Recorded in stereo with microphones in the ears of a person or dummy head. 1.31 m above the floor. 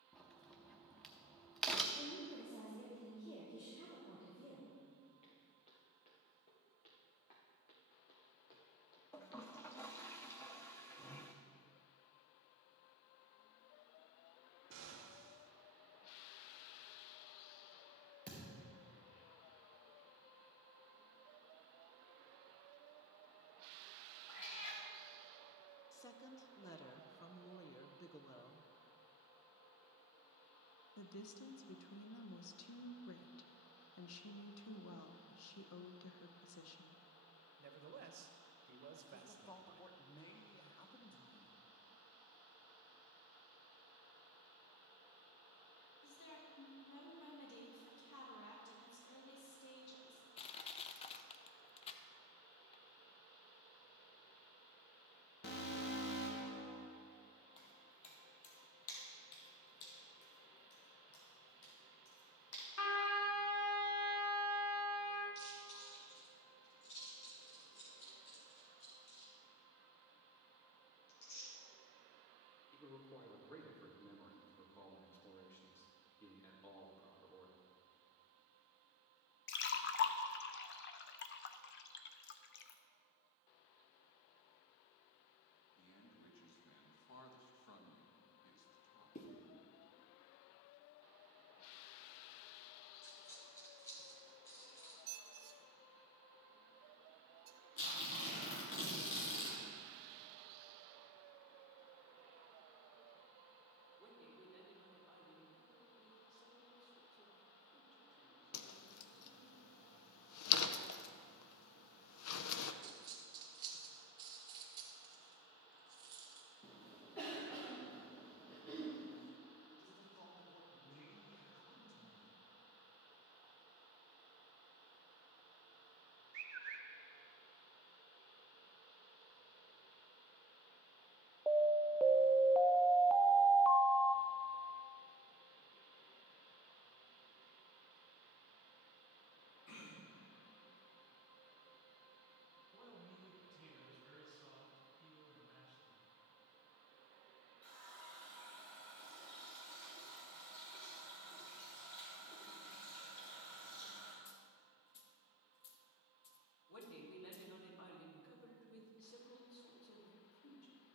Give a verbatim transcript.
Second letter from Lawyer Bigelow. The distance between them was too great, and she knew too well she owed to her position. Nevertheless, he was fascinated. The thought of what may happen to you. Is there no remedy for cataract in its earliest stages? It will require a great effort of memory to recall my explorations in at all proper order. The end which has been farthest from you is the top. One day we landed on an island covered with several sorts of fruit.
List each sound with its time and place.
0.1 s a crack: 5° left (ahead or behind), 0.7 m
1.9 s a woman speaking: 40° left (ahead or behind), 3 m
5.2 s footsteps: 35° left (ahead or behind), 4 m; by 9.9 s 45° left (ahead or behind), 1.9 m
9.1 s a toilet flushing: 10° left (ahead or behind), 0.6 m
14.7 s an explosion: 55° right (ahead or behind), 0.6 m
18.3 s a thud: 5° left (ahead or behind), 4 m
24.3 s a cat meowing: 30° left (ahead or behind), 1.3 m
25.9 s a woman speaking: 15° left (ahead or behind), 0.7 m
31.0 s a woman speaking: 75° left (ahead or behind), 0.7 m
37.6 s a man speaking: 45° right (ahead or behind), 0.9 m
39.1 s a man speaking: 25° left (ahead or behind), 0.8 m
46.0 s a woman speaking: 60° left (ahead or behind), 2.0 m
50.4 s crushing: 30° left (ahead or behind), 0.6 m
55.4 s an alarm: 50° left (ahead or behind), 1.6 m
57.6 s footsteps: 30° left (ahead or behind), 2.5 m; by 62.7 s 65° left (ahead or behind), 5 m
62.8 s a trumpet: 80° left, 1.6 m
65.3 s chewing: 55° left (ahead or behind), 4 m
71.1 s tearing paper: 80° left, 4 m
72.7 s a man speaking: 10° left (ahead or behind), 2 m
79.5 s a splash: 55° left (ahead or behind), 0.5 m
85.8 s a man speaking: 70° left (ahead or behind), 1.3 m
89.2 s a zipper: 40° left (ahead or behind), 1.3 m
93.0 s a dropped coin: 15° left (ahead or behind), 1.7 m
95.1 s a squeak: 70° right (ahead or behind), 0.8 m
97.8 s tearing paper: 40° left (ahead or behind), 3 m
104.0 s a woman speaking: centre (ahead or behind), 3.5 m
108.5 s a whoosh: 75° left (ahead or behind), 0.6 m
112.8 s a dropped coin: 25° right (ahead or behind), 1.6 m
116.6 s a cough: 10° left (ahead or behind), 1.1 m
119.8 s a man speaking: 85° left, 3.5 m
126.3 s a bird: 70° right (ahead or behind), 0.8 m
131.5 s an alarm: centre (ahead or behind), 0.5 m
139.7 s throat clearing: 75° left (ahead or behind), 2.5 m
142.7 s a man speaking: 5° left (ahead or behind), 4.5 m
147.6 s a running tap: 10° left (ahead or behind), 3.5 m
154.2 s a dropped coin: 55° left (ahead or behind), 1.5 m
156.7 s a woman speaking: 80° left, 2.5 m